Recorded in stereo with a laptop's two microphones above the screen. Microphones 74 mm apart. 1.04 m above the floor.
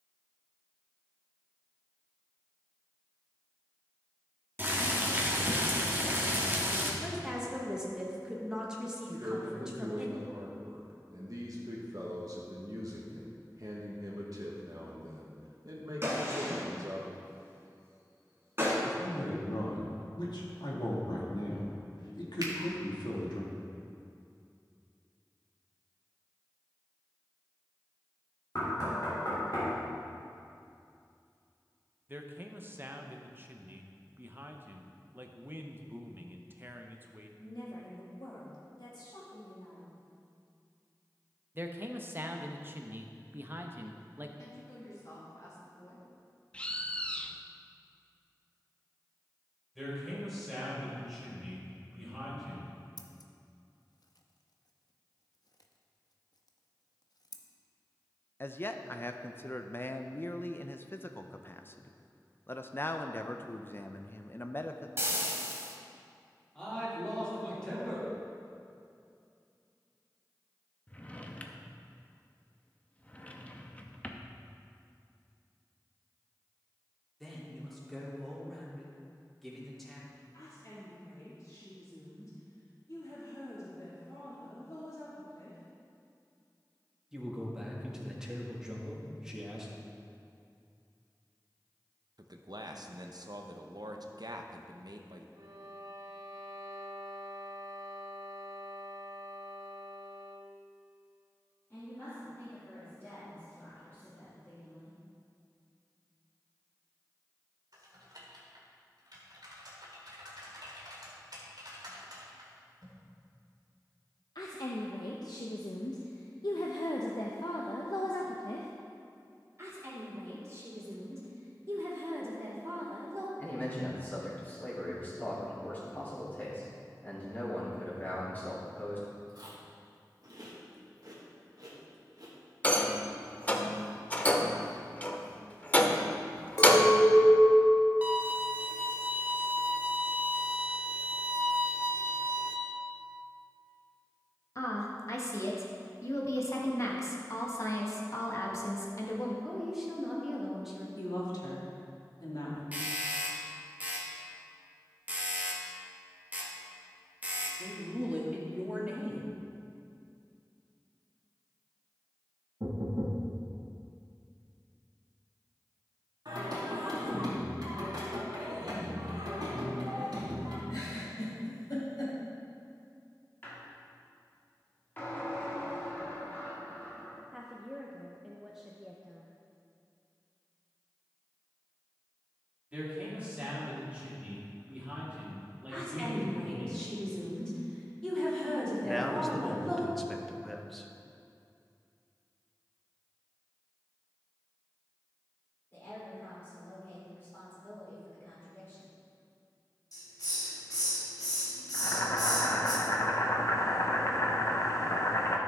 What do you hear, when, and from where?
4.6 s boiling: 30° right (ahead or behind), 1.5 m
7.0 s a woman speaking: 10° right (ahead or behind), 1.1 m
9.1 s a man speaking: 55° right (ahead or behind), 1.2 m
16.0 s a gunshot: 35° right (ahead or behind), 2.5 m
18.8 s a man speaking: 80° left, 1.8 m
22.4 s a finger snap: 60° right (ahead or behind), 1.5 m
28.6 s knocking: 60° left (ahead or behind), 3 m
32.1 s a man speaking: 30° right (ahead or behind), 0.6 m
37.4 s a woman speaking: 70° left (ahead or behind), 2 m
41.5 s a man speaking: 30° right (ahead or behind), 0.9 m
44.4 s a woman speaking: 50° left (ahead or behind), 1.8 m
46.5 s a bird: 15° left (ahead or behind), 0.6 m
49.8 s a man speaking: 5° left (ahead or behind), 3.5 m
53.0 s scissors: 65° left (ahead or behind), 0.6 m
58.4 s a man speaking: 30° left (ahead or behind), 0.5 m
65.0 s frying: 35° right (ahead or behind), 1.3 m
66.5 s a man speaking: 15° left (ahead or behind), 2.5 m
70.9 s a drawer: 20° left (ahead or behind), 0.5 m
77.2 s a man speaking: centre (ahead or behind), 2.5 m
80.3 s a woman speaking: 50° left (ahead or behind), 2.5 m
87.1 s a man speaking: 10° right (ahead or behind), 1.8 m
92.2 s a man speaking: 65° right (ahead or behind), 0.7 m
95.3 s a violin: 55° right (ahead or behind), 0.7 m
101.7 s a woman speaking: 30° left (ahead or behind), 2 m
107.7 s typing on a keyboard: 65° right (ahead or behind), 1.7 m
114.3 s a woman speaking: 65° left (ahead or behind), 0.7 m
119.6 s a woman speaking: 45° right (ahead or behind), 2.5 m
123.4 s a man speaking: 25° left (ahead or behind), 3.5 m
129.3 s chewing: 60° right (ahead or behind), 1.5 m
132.6 s a rattle: 25° left (ahead or behind), 0.7 m
136.6 s a clink: 55° left (ahead or behind), 1.6 m
138.0 s a violin: 20° right (ahead or behind), 0.6 m
144.6 s a woman speaking: 40° left (ahead or behind), 1.5 m
149.4 s a woman speaking: 5° right (ahead or behind), 1.5 m
151.0 s a woman speaking: 65° left (ahead or behind), 2 m
152.7 s a doorbell: 25° right (ahead or behind), 1.7 m
157.6 s a man speaking: 20° right (ahead or behind), 2 m
162.6 s knocking: 70° right (ahead or behind), 1.0 m
166.2 s singing: 75° right (ahead or behind), 2.5 m
170.7 s a giggle: 65° left (ahead or behind), 3.5 m
173.4 s a squeak: 30° left (ahead or behind), 1.3 m
177.3 s a woman speaking: 5° right (ahead or behind), 0.5 m
182.7 s a man speaking: 15° right (ahead or behind), 2.5 m
185.7 s a woman speaking: 10° left (ahead or behind), 2.5 m
188.8 s a man speaking: 5° left (ahead or behind), 0.7 m
195.7 s a woman speaking: 30° left (ahead or behind), 3.5 m
199.9 s a hiss: 65° left (ahead or behind), 3 m
201.7 s boiling: 45° left (ahead or behind), 0.6 m